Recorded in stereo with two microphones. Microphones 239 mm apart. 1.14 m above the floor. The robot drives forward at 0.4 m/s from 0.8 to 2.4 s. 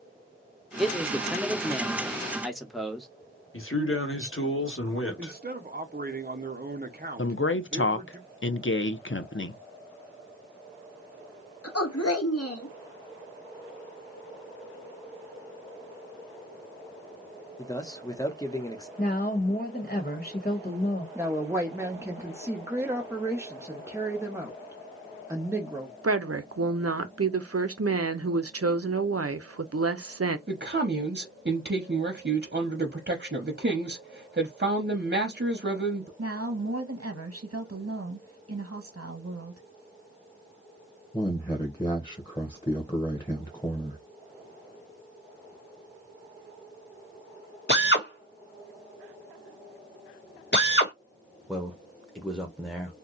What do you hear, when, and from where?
0.8 s a man speaking: centre (ahead or behind), 0.6 m
3.5 s a man speaking: 60° left (ahead or behind), 1.4 m
5.2 s a man speaking: 40° right (ahead or behind), 0.8 m
7.2 s a woman speaking: 55° left (ahead or behind), 0.6 m
11.6 s a woman speaking: 90° left, 1.1 m
17.6 s a man speaking: 15° left (ahead or behind), 0.9 m
19.0 s a woman speaking: 40° left (ahead or behind), 1.1 m
21.1 s a woman speaking: 10° right (ahead or behind), 0.9 m
26.0 s a woman speaking: 75° right (ahead or behind), 0.6 m
30.5 s a man speaking: 45° right (ahead or behind), 0.8 m
36.2 s a woman speaking: 80° right, 1.0 m
41.1 s a man speaking: 15° left (ahead or behind), 0.8 m
47.7 s a drill: 50° left (ahead or behind), 1.1 m
51.5 s a man speaking: centre (ahead or behind), 0.7 m